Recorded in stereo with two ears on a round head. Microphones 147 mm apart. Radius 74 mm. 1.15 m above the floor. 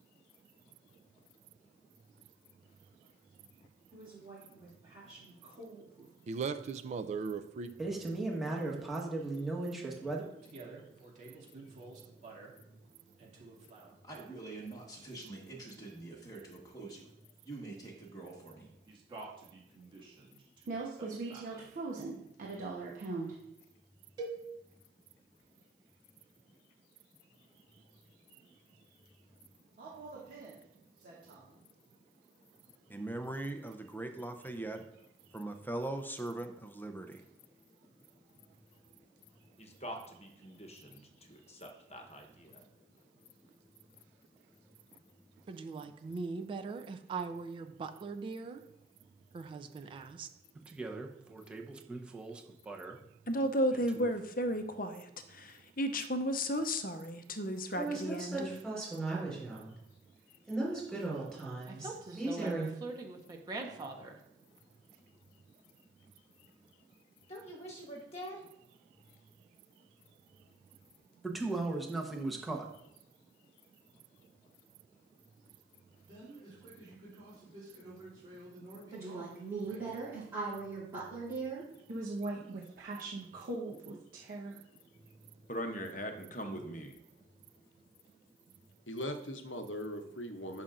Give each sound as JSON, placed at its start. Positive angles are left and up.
{"t": 3.9, "sound": "a woman speaking", "side_deg": -30, "distance_m": 3.0}
{"t": 6.3, "sound": "a man speaking", "side_deg": -45, "distance_m": 0.5}
{"t": 7.8, "sound": "a man speaking", "side_deg": 0, "distance_m": 1.3}
{"t": 10.3, "sound": "a man speaking", "side_deg": -45, "distance_m": 2.5}
{"t": 14.0, "sound": "a man speaking", "side_deg": 20, "distance_m": 1.4}
{"t": 18.9, "sound": "a man speaking", "side_deg": -30, "distance_m": 2.0}
{"t": 20.7, "sound": "a woman speaking", "side_deg": -50, "distance_m": 1.1}
{"t": 24.2, "sound": "a cowbell", "side_deg": -25, "distance_m": 1.1}
{"t": 29.8, "sound": "a man speaking", "side_deg": -55, "distance_m": 1.7}
{"t": 32.9, "sound": "a man speaking", "side_deg": 10, "distance_m": 0.6}
{"t": 39.6, "sound": "a man speaking", "side_deg": 40, "distance_m": 1.0}
{"t": 45.5, "sound": "a woman speaking", "side_deg": -30, "distance_m": 0.5}
{"t": 50.5, "sound": "a man speaking", "side_deg": -5, "distance_m": 0.8}
{"t": 53.3, "sound": "a woman speaking", "side_deg": 55, "distance_m": 0.6}
{"t": 57.8, "sound": "a woman speaking", "side_deg": 0, "distance_m": 4.5}
{"t": 61.7, "sound": "a woman speaking", "side_deg": -25, "distance_m": 1.0}
{"t": 67.3, "sound": "a woman speaking", "side_deg": 40, "distance_m": 1.5}
{"t": 71.2, "sound": "a man speaking", "side_deg": 0, "distance_m": 1.0}
{"t": 76.1, "sound": "a man speaking", "side_deg": -25, "distance_m": 3.5}
{"t": 78.9, "sound": "a woman speaking", "side_deg": -20, "distance_m": 3.5}
{"t": 81.9, "sound": "a woman speaking", "side_deg": -55, "distance_m": 1.1}
{"t": 85.5, "sound": "a man speaking", "side_deg": 50, "distance_m": 0.8}
{"t": 88.9, "sound": "a man speaking", "side_deg": 80, "distance_m": 0.7}